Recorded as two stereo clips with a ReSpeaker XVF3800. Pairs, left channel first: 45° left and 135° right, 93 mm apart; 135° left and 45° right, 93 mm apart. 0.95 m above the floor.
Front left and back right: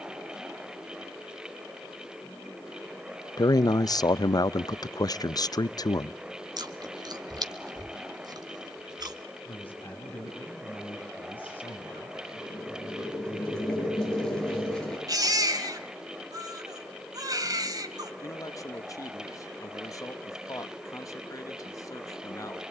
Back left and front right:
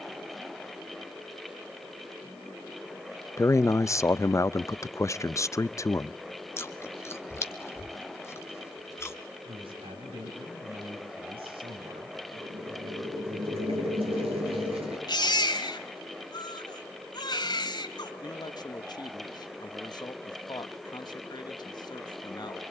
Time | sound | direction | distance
3.4 | a man speaking | 85° left | 0.5 m
6.6 | chewing | 170° right | 1.4 m
9.4 | a man speaking | 25° right | 7.5 m
12.3 | boiling | 35° right | 8 m
15.1 | a baby crying | 175° left | 2.5 m
18.2 | a man speaking | 95° left | 1.1 m